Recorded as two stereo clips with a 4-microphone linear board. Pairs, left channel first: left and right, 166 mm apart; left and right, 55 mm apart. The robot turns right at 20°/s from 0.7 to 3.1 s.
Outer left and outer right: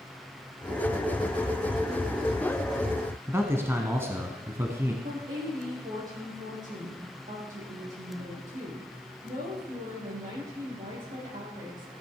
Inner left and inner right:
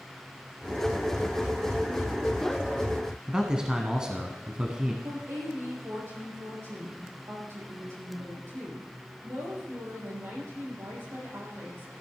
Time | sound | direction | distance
3.3 | a man speaking | 15° right (ahead or behind) | 1.2 m
5.0 | a woman speaking | 50° right (ahead or behind) | 6.5 m